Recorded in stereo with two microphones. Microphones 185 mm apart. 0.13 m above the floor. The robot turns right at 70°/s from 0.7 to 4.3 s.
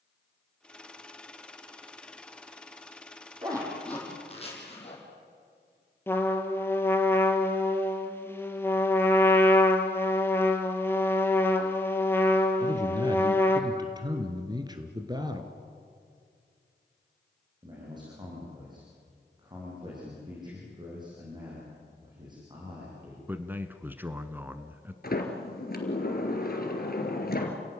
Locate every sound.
3.4 s a zipper: 25° right (ahead or behind), 6 m; by 5.0 s 35° left (ahead or behind), 6 m
6.1 s a trumpet: 10° left (ahead or behind), 1.9 m
12.6 s a man speaking: 20° right (ahead or behind), 1.7 m
17.6 s a man speaking: 25° right (ahead or behind), 7.5 m
23.3 s a man speaking: 10° right (ahead or behind), 1.2 m
25.0 s a sliding door: 55° left (ahead or behind), 2.5 m